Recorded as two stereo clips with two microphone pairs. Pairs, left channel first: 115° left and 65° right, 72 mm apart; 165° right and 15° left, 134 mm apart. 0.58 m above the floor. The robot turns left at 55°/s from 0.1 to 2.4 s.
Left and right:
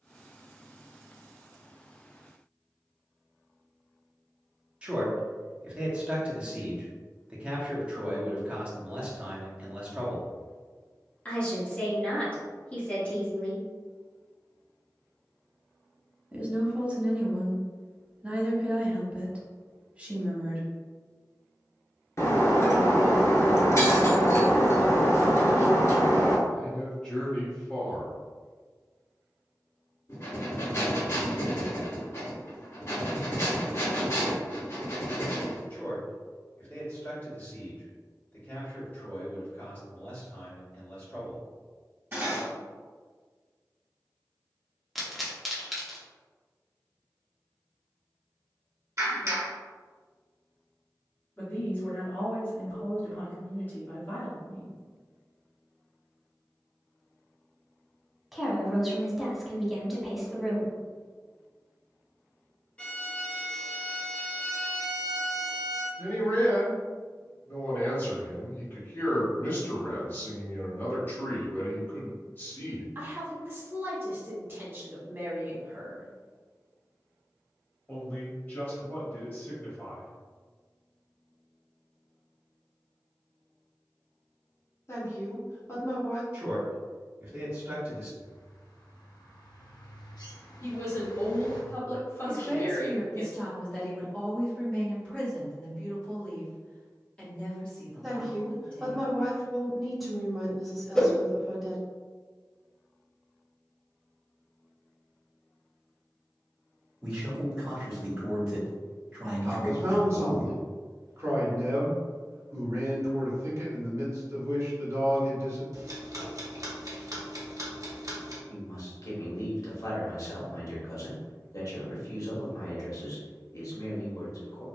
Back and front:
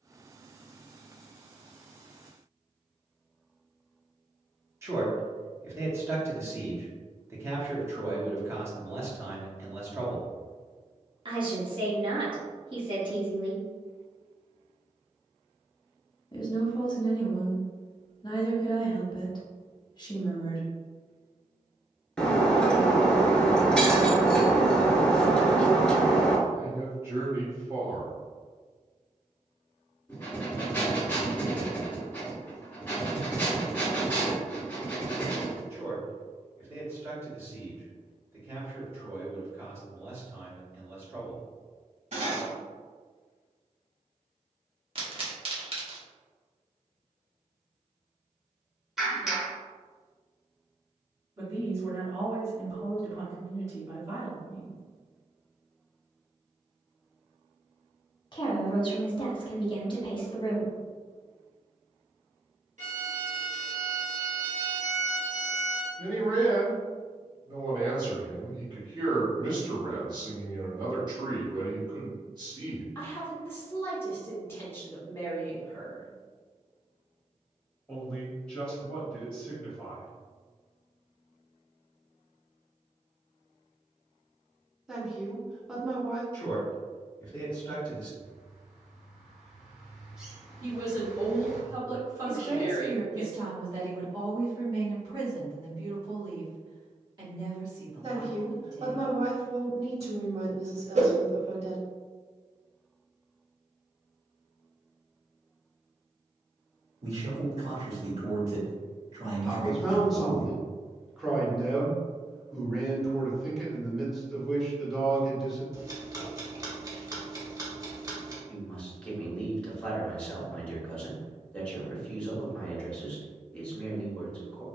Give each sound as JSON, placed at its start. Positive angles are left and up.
{"t": 4.8, "sound": "a man speaking", "azimuth_deg": -30, "distance_m": 0.7}
{"t": 11.2, "sound": "a woman speaking", "azimuth_deg": 45, "distance_m": 0.8}
{"t": 16.3, "sound": "a woman speaking", "azimuth_deg": -130, "distance_m": 0.8}
{"t": 22.2, "sound": "breaking glass", "azimuth_deg": 115, "distance_m": 0.7}
{"t": 26.5, "sound": "a man speaking", "azimuth_deg": 50, "distance_m": 0.6}
{"t": 30.1, "sound": "breathing", "azimuth_deg": 125, "distance_m": 1.6}
{"t": 35.7, "sound": "a man speaking", "azimuth_deg": 75, "distance_m": 1.5}
{"t": 42.1, "sound": "cutlery clinking", "azimuth_deg": -15, "distance_m": 1.7}
{"t": 45.0, "sound": "a pop", "azimuth_deg": 20, "distance_m": 0.8}
{"t": 49.0, "sound": "a clap", "azimuth_deg": -75, "distance_m": 1.1}
{"t": 51.4, "sound": "a woman speaking", "azimuth_deg": 65, "distance_m": 1.5}
{"t": 58.3, "sound": "a woman speaking", "azimuth_deg": -155, "distance_m": 0.8}
{"t": 62.8, "sound": "a violin", "azimuth_deg": 40, "distance_m": 0.8}
{"t": 66.0, "sound": "a man speaking", "azimuth_deg": 60, "distance_m": 1.4}
{"t": 73.0, "sound": "a woman speaking", "azimuth_deg": -105, "distance_m": 1.1}
{"t": 77.9, "sound": "a man speaking", "azimuth_deg": 125, "distance_m": 1.3}
{"t": 84.9, "sound": "a woman speaking", "azimuth_deg": 100, "distance_m": 0.9}
{"t": 86.3, "sound": "a man speaking", "azimuth_deg": -105, "distance_m": 1.3}
{"t": 88.2, "sound": "a bird", "azimuth_deg": 100, "distance_m": 0.7}
{"t": 90.6, "sound": "a woman speaking", "azimuth_deg": 75, "distance_m": 1.3}
{"t": 92.2, "sound": "a woman speaking", "azimuth_deg": 50, "distance_m": 1.3}
{"t": 98.0, "sound": "a woman speaking", "azimuth_deg": 20, "distance_m": 1.5}
{"t": 101.0, "sound": "a whoosh", "azimuth_deg": 30, "distance_m": 0.5}
{"t": 107.0, "sound": "a man speaking", "azimuth_deg": 5, "distance_m": 1.3}
{"t": 109.4, "sound": "a man speaking", "azimuth_deg": -75, "distance_m": 1.0}
{"t": 115.7, "sound": "ticking", "azimuth_deg": -50, "distance_m": 0.8}
{"t": 118.5, "sound": "a man speaking", "azimuth_deg": 115, "distance_m": 1.1}